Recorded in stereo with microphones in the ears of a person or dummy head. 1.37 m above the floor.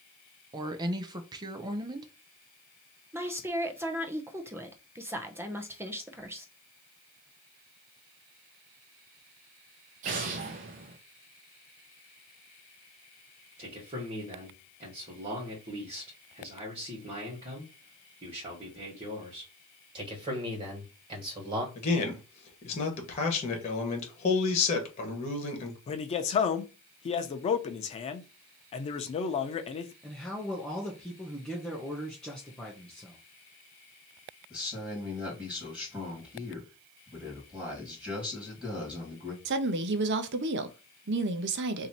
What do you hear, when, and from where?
0.5 s a woman speaking: 25° right (ahead or behind), 0.5 m
3.1 s a woman speaking: 15° right (ahead or behind), 0.7 m
10.0 s an explosion: 40° right (ahead or behind), 0.6 m
13.6 s a man speaking: 30° right (ahead or behind), 1.5 m
19.9 s a man speaking: 25° right (ahead or behind), 2.0 m
21.8 s a man speaking: 35° left (ahead or behind), 1.5 m
25.9 s a man speaking: 35° left (ahead or behind), 0.6 m
30.0 s a man speaking: 5° left (ahead or behind), 0.8 m
34.5 s a man speaking: 10° right (ahead or behind), 1.9 m
39.5 s a woman speaking: 55° right (ahead or behind), 0.6 m